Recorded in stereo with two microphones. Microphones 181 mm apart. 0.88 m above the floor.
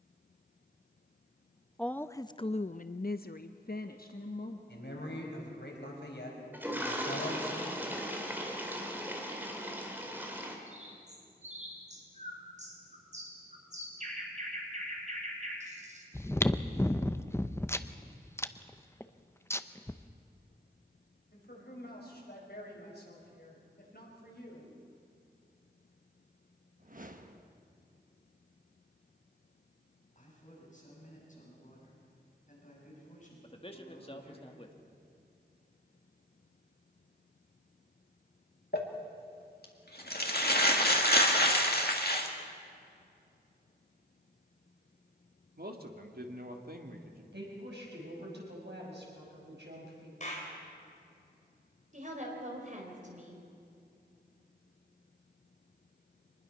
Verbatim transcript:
All his gloom and misery vanished in a moment. In memory of the great Lafayette, we pause. And for whom else should I bury myself here, if not for you? I floated some minutes on the water, and by good fortune... But the bishop himself was not with you. Most of them didn't know a thing we could do. They pushed you over to the lattice work of the Jump Fee. He held out both hands to me.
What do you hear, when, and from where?
1.8 s a woman speaking: 5° left (ahead or behind), 0.6 m; by 4.6 s 55° left (ahead or behind), 1.2 m
4.7 s a man speaking: 85° left, 4.5 m
6.5 s a toilet flushing: 10° right (ahead or behind), 2.5 m
10.7 s a bird: 45° right (ahead or behind), 4 m
16.1 s chewing: 15° left (ahead or behind), 0.6 m
21.3 s a man speaking: 70° left (ahead or behind), 5.5 m
26.8 s a whoosh: 50° right (ahead or behind), 1.2 m
30.1 s a man speaking: 45° left (ahead or behind), 7 m
33.4 s a man speaking: 35° left (ahead or behind), 1.9 m
38.7 s crumpling: 65° left (ahead or behind), 2 m
45.6 s a man speaking: 60° right (ahead or behind), 2.0 m
47.3 s a woman speaking: 85° right, 6 m
50.2 s a clap: 45° left (ahead or behind), 4 m
51.9 s a woman speaking: 45° right (ahead or behind), 4.5 m